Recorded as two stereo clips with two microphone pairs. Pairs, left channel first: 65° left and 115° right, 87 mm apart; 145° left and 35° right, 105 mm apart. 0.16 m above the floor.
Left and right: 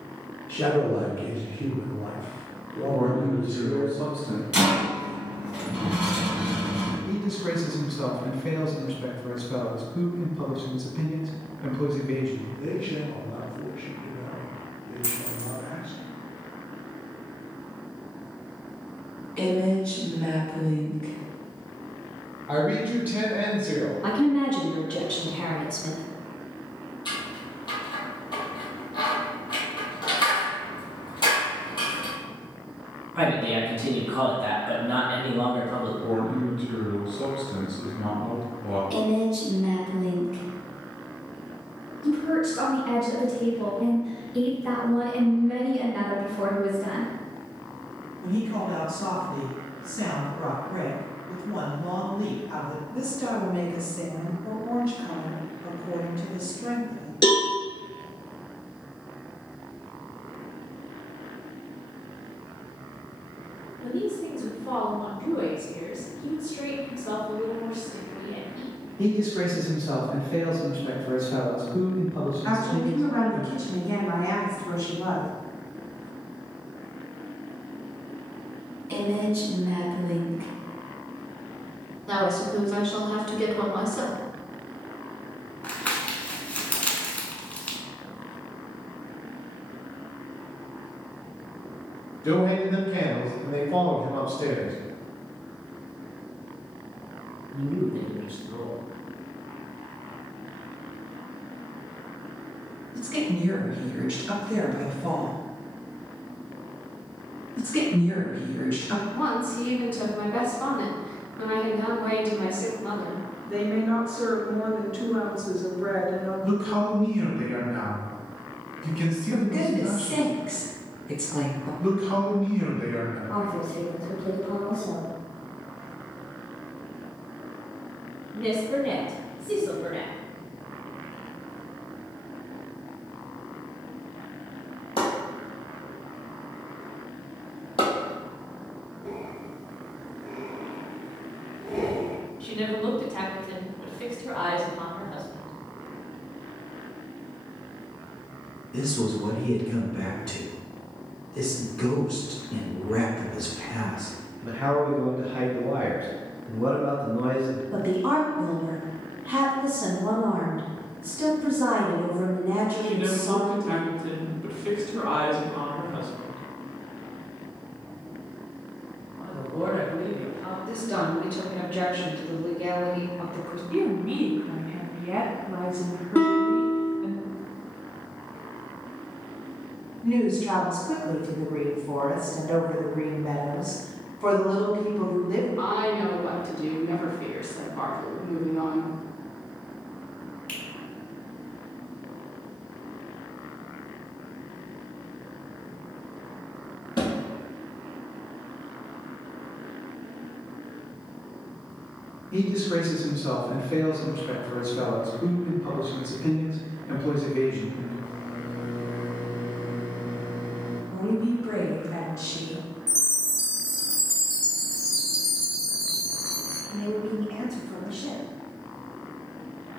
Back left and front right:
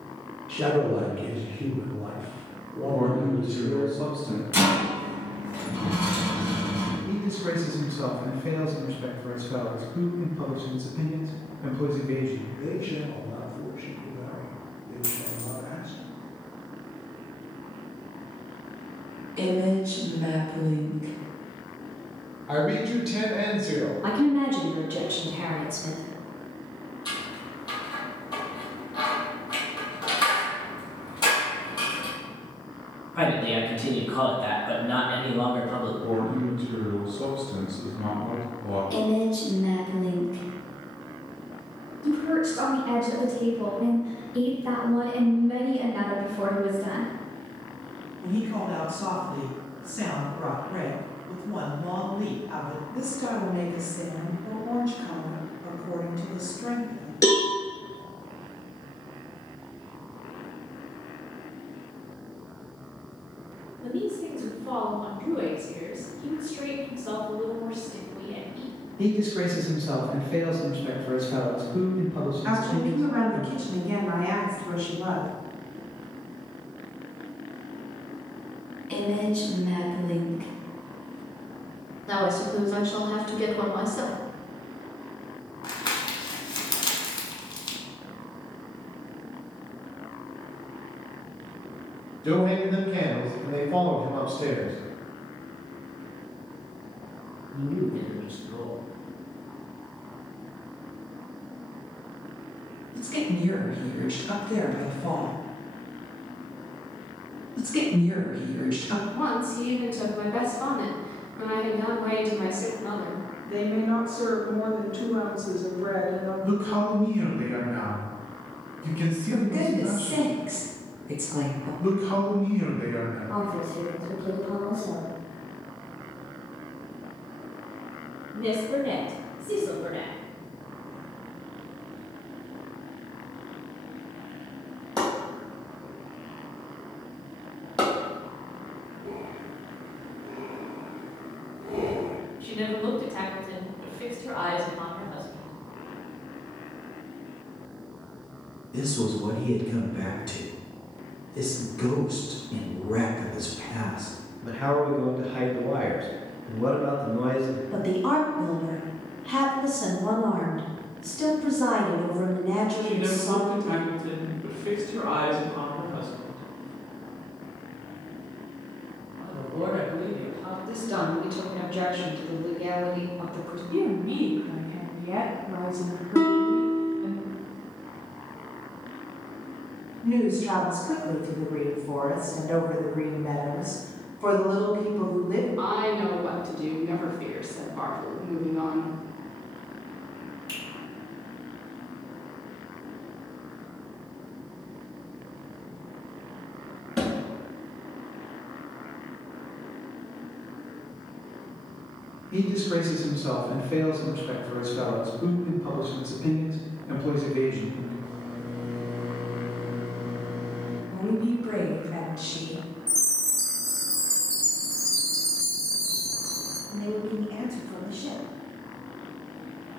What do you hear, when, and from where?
0.5 s a man speaking: 45° left, 1.3 m
2.9 s a man speaking: 115° left, 1.8 m
4.5 s a rattle: 60° right, 1.2 m
7.0 s a man speaking: 30° right, 1.1 m
12.6 s a man speaking: 125° left, 1.1 m
15.0 s a dropped coin: straight ahead, 1.2 m
19.4 s a woman speaking: 5° right, 1.5 m
22.5 s a woman speaking: 110° right, 1.2 m
24.0 s a woman speaking: 5° left, 1.0 m
27.1 s scissors: 95° left, 1.2 m
33.1 s a man speaking: 160° right, 1.6 m
36.0 s a man speaking: 20° right, 2.0 m
38.9 s a woman speaking: 165° left, 1.5 m
42.0 s a woman speaking: 30° right, 1.4 m
48.2 s a man speaking: 75° left, 2.0 m
52.9 s a woman speaking: straight behind, 1.8 m
57.2 s a cowbell: 85° left, 1.2 m
63.8 s a woman speaking: 35° left, 1.3 m
69.0 s a man speaking: 20° left, 2.0 m
72.4 s a woman speaking: 20° left, 1.9 m
78.9 s a woman speaking: 150° right, 1.1 m
82.1 s a woman speaking: 150° left, 1.4 m
85.6 s crumpling: 130° left, 0.6 m
92.2 s a man speaking: 105° left, 2.0 m
97.5 s a man speaking: 85° right, 1.3 m
102.9 s a woman speaking: 170° left, 1.7 m
107.6 s a woman speaking: 125° left, 1.6 m
109.1 s a woman speaking: 95° left, 1.1 m
113.5 s a woman speaking: 35° right, 1.8 m
116.4 s a man speaking: 45° right, 1.3 m
119.3 s a woman speaking: 5° right, 1.1 m
121.8 s a man speaking: straight behind, 1.2 m
123.3 s a woman speaking: 10° left, 1.5 m
128.3 s a woman speaking: 15° right, 1.1 m
135.0 s chopping: 60° left, 1.6 m
139.1 s breathing: 20° right, 0.6 m
142.4 s a woman speaking: 115° left, 1.0 m
148.7 s a man speaking: 145° left, 1.8 m
154.4 s a man speaking: 125° right, 1.0 m
157.7 s a woman speaking: 135° right, 1.1 m
162.8 s a woman speaking: 30° right, 1.8 m
169.2 s a man speaking: straight ahead, 1.9 m
170.7 s a woman speaking: straight ahead, 1.6 m
173.7 s a woman speaking: 45° right, 1.4 m
176.2 s a guitar: 115° left, 0.8 m
180.0 s a woman speaking: 125° left, 1.0 m
185.6 s a woman speaking: 30° left, 1.2 m
190.5 s a finger snap: 5° right, 2.0 m
197.0 s a thud: 55° left, 1.0 m
202.3 s a man speaking: 100° left, 1.6 m
208.0 s a microwave: 90° right, 0.9 m
210.9 s a woman speaking: 105° left, 1.8 m
212.9 s a chime: 65° left, 1.1 m
216.7 s a woman speaking: 35° right, 1.1 m